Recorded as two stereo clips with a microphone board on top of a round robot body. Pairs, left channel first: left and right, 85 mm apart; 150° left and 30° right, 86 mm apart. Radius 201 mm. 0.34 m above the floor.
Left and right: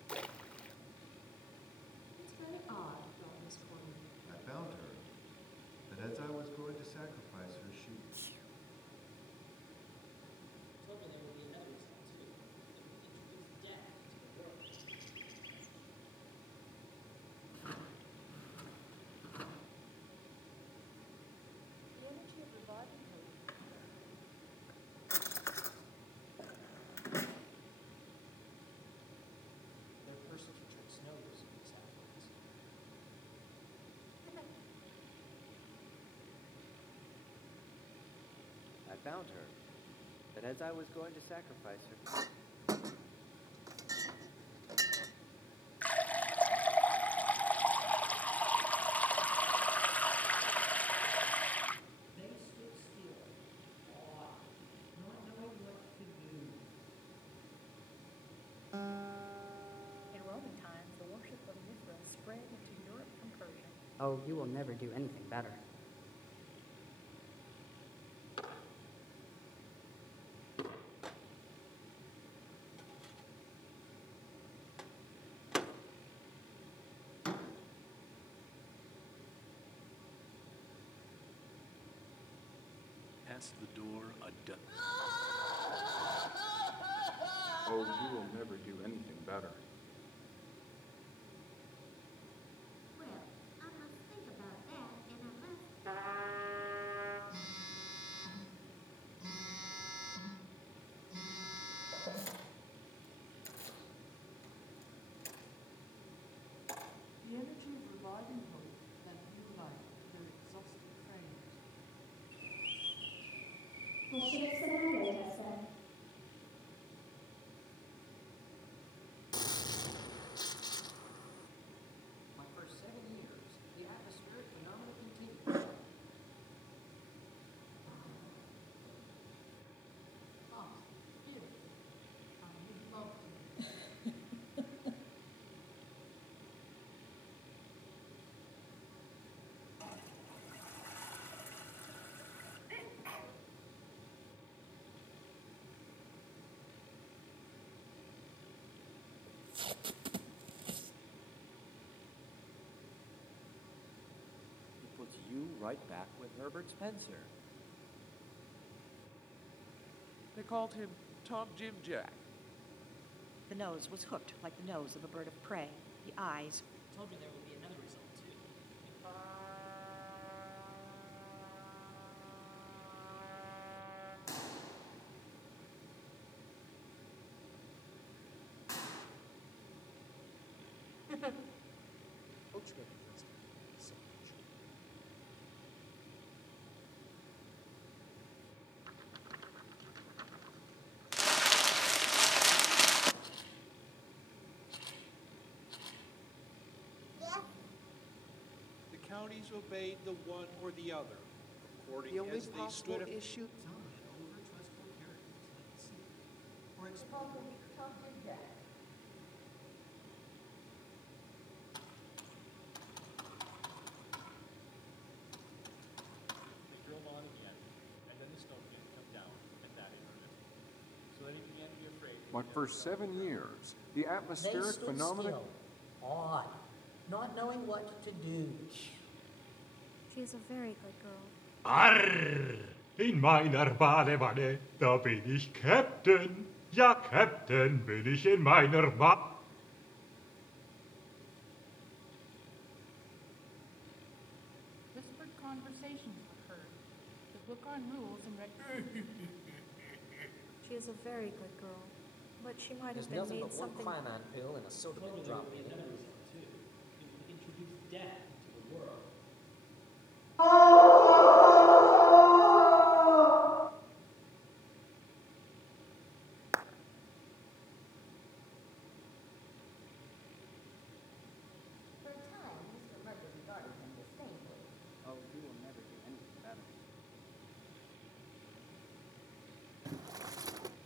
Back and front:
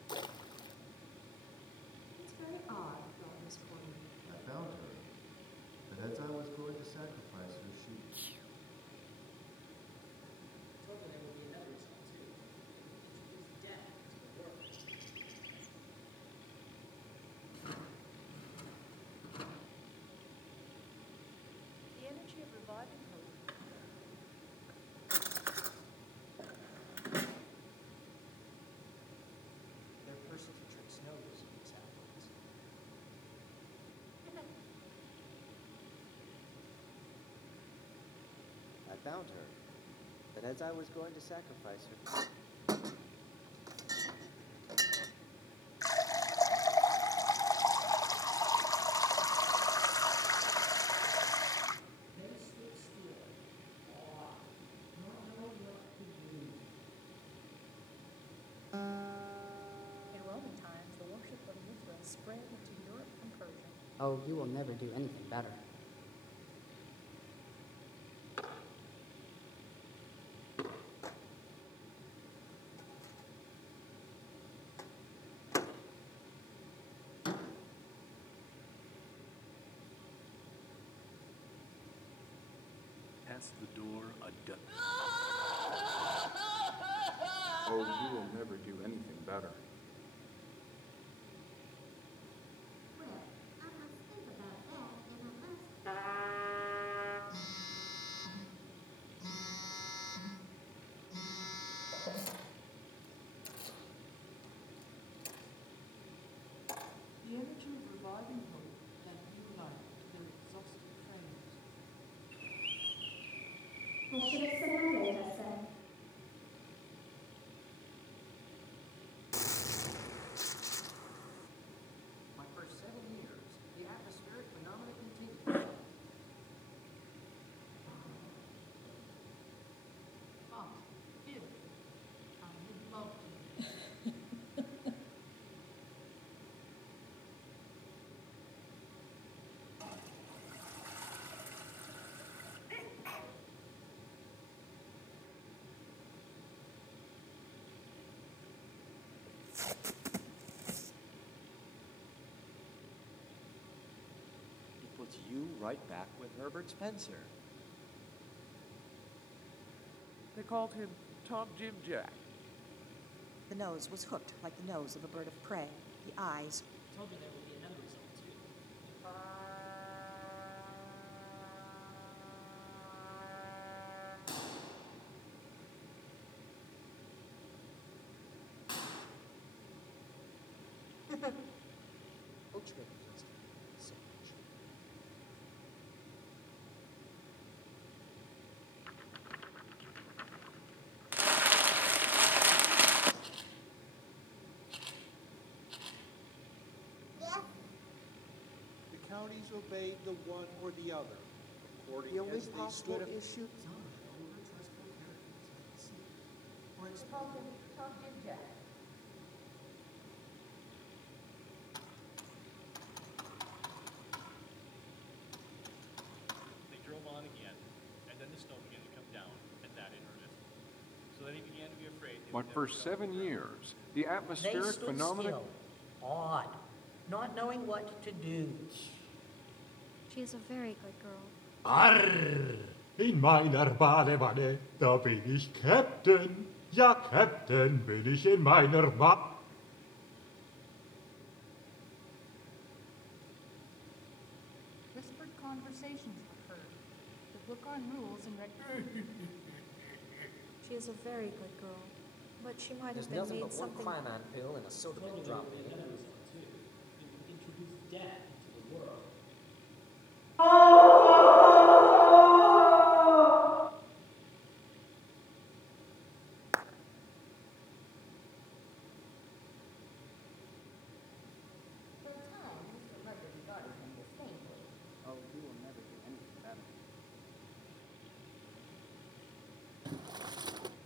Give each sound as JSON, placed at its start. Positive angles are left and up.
{"t": 0.1, "sound": "a splash", "azimuth_deg": 165, "distance_m": 1.3}
{"t": 2.2, "sound": "a woman speaking", "azimuth_deg": 115, "distance_m": 6.0}
{"t": 4.2, "sound": "a man speaking", "azimuth_deg": 10, "distance_m": 4.5}
{"t": 8.1, "sound": "whispering", "azimuth_deg": -75, "distance_m": 0.9}
{"t": 10.8, "sound": "a man speaking", "azimuth_deg": 100, "distance_m": 9.0}
{"t": 14.6, "sound": "a bird", "azimuth_deg": 125, "distance_m": 4.5}
{"t": 17.5, "sound": "a drawer", "azimuth_deg": 160, "distance_m": 4.5}
{"t": 21.9, "sound": "a woman speaking", "azimuth_deg": -115, "distance_m": 1.9}
{"t": 23.5, "sound": "a drawer", "azimuth_deg": 30, "distance_m": 1.6}
{"t": 30.1, "sound": "a man speaking", "azimuth_deg": 110, "distance_m": 4.5}
{"t": 34.2, "sound": "a giggle", "azimuth_deg": 40, "distance_m": 3.5}
{"t": 38.9, "sound": "a man speaking", "azimuth_deg": 155, "distance_m": 1.3}
{"t": 42.1, "sound": "a clink", "azimuth_deg": -55, "distance_m": 0.7}
{"t": 45.8, "sound": "a running tap", "azimuth_deg": 155, "distance_m": 0.8}
{"t": 52.1, "sound": "a man speaking", "azimuth_deg": 20, "distance_m": 9.5}
{"t": 58.7, "sound": "a guitar", "azimuth_deg": -60, "distance_m": 1.0}
{"t": 60.1, "sound": "a woman speaking", "azimuth_deg": 20, "distance_m": 2.5}
{"t": 64.0, "sound": "a man speaking", "azimuth_deg": 150, "distance_m": 1.8}
{"t": 68.4, "sound": "a clap", "azimuth_deg": 90, "distance_m": 7.0}
{"t": 71.0, "sound": "a microwave", "azimuth_deg": -170, "distance_m": 1.5}
{"t": 77.2, "sound": "a door slam", "azimuth_deg": 165, "distance_m": 3.0}
{"t": 83.3, "sound": "a man speaking", "azimuth_deg": 180, "distance_m": 1.6}
{"t": 84.7, "sound": "crying", "azimuth_deg": 55, "distance_m": 2.5}
{"t": 87.7, "sound": "a man speaking", "azimuth_deg": 25, "distance_m": 1.9}
{"t": 93.0, "sound": "a woman speaking", "azimuth_deg": 20, "distance_m": 8.5}
{"t": 95.8, "sound": "a trumpet", "azimuth_deg": -150, "distance_m": 3.5}
{"t": 97.3, "sound": "a phone buzzing", "azimuth_deg": -170, "distance_m": 9.0}
{"t": 101.9, "sound": "keys jangling", "azimuth_deg": 145, "distance_m": 7.0}
{"t": 107.2, "sound": "a woman speaking", "azimuth_deg": 140, "distance_m": 5.0}
{"t": 112.3, "sound": "a bird", "azimuth_deg": 75, "distance_m": 6.0}
{"t": 114.1, "sound": "a woman speaking", "azimuth_deg": 90, "distance_m": 8.0}
{"t": 119.3, "sound": "a gunshot", "azimuth_deg": 105, "distance_m": 1.4}
{"t": 122.4, "sound": "a man speaking", "azimuth_deg": 100, "distance_m": 5.0}
{"t": 125.5, "sound": "a thud", "azimuth_deg": -145, "distance_m": 1.7}
{"t": 127.9, "sound": "a running tap", "azimuth_deg": 115, "distance_m": 10.0}
{"t": 130.5, "sound": "a woman speaking", "azimuth_deg": 70, "distance_m": 5.5}
{"t": 133.6, "sound": "a giggle", "azimuth_deg": 125, "distance_m": 2.0}
{"t": 139.8, "sound": "a toilet flushing", "azimuth_deg": 30, "distance_m": 3.5}
{"t": 142.7, "sound": "a sneeze", "azimuth_deg": -160, "distance_m": 4.5}
{"t": 149.3, "sound": "tape being pulled", "azimuth_deg": -85, "distance_m": 0.7}
{"t": 154.8, "sound": "a man speaking", "azimuth_deg": -90, "distance_m": 1.3}
{"t": 160.4, "sound": "a woman speaking", "azimuth_deg": 0, "distance_m": 0.9}
{"t": 163.5, "sound": "a man speaking", "azimuth_deg": -20, "distance_m": 1.1}
{"t": 166.9, "sound": "a man speaking", "azimuth_deg": 180, "distance_m": 4.0}
{"t": 169.0, "sound": "a trumpet", "azimuth_deg": -155, "distance_m": 2.5}
{"t": 174.3, "sound": "a pop", "azimuth_deg": 135, "distance_m": 5.0}
{"t": 181.1, "sound": "a giggle", "azimuth_deg": -160, "distance_m": 1.8}
{"t": 182.5, "sound": "a man speaking", "azimuth_deg": 130, "distance_m": 2.0}
{"t": 188.9, "sound": "a rattle", "azimuth_deg": -135, "distance_m": 1.1}
{"t": 191.1, "sound": "crumpling", "azimuth_deg": 0, "distance_m": 1.3}
{"t": 193.2, "sound": "a camera shutter", "azimuth_deg": 55, "distance_m": 3.5}
{"t": 197.2, "sound": "a child speaking", "azimuth_deg": -60, "distance_m": 1.0}
{"t": 198.9, "sound": "a man speaking", "azimuth_deg": 0, "distance_m": 1.7}
{"t": 202.1, "sound": "a woman speaking", "azimuth_deg": 170, "distance_m": 1.5}
{"t": 203.6, "sound": "a man speaking", "azimuth_deg": 15, "distance_m": 4.5}
{"t": 207.0, "sound": "a woman speaking", "azimuth_deg": 50, "distance_m": 4.0}
{"t": 211.7, "sound": "typing on a keyboard", "azimuth_deg": 115, "distance_m": 4.0}
{"t": 216.7, "sound": "a man speaking", "azimuth_deg": 65, "distance_m": 3.5}
{"t": 222.3, "sound": "a man speaking", "azimuth_deg": 85, "distance_m": 1.1}
{"t": 224.4, "sound": "a man speaking", "azimuth_deg": 75, "distance_m": 3.5}
{"t": 228.7, "sound": "whispering", "azimuth_deg": 170, "distance_m": 3.5}
{"t": 230.1, "sound": "a woman speaking", "azimuth_deg": 80, "distance_m": 0.8}
{"t": 231.7, "sound": "singing", "azimuth_deg": 170, "distance_m": 0.8}
{"t": 244.9, "sound": "a woman speaking", "azimuth_deg": -160, "distance_m": 3.0}
{"t": 248.6, "sound": "laughter", "azimuth_deg": 180, "distance_m": 4.0}
{"t": 250.6, "sound": "a woman speaking", "azimuth_deg": 25, "distance_m": 2.0}
{"t": 252.9, "sound": "a man speaking", "azimuth_deg": 115, "distance_m": 2.5}
{"t": 254.9, "sound": "a man speaking", "azimuth_deg": 165, "distance_m": 9.5}
{"t": 260.4, "sound": "a scream", "azimuth_deg": 100, "distance_m": 1.0}
{"t": 266.5, "sound": "a clap", "azimuth_deg": -60, "distance_m": 0.7}
{"t": 272.0, "sound": "a woman speaking", "azimuth_deg": 135, "distance_m": 3.5}
{"t": 275.0, "sound": "a man speaking", "azimuth_deg": 15, "distance_m": 1.7}
{"t": 279.9, "sound": "boiling", "azimuth_deg": -50, "distance_m": 0.6}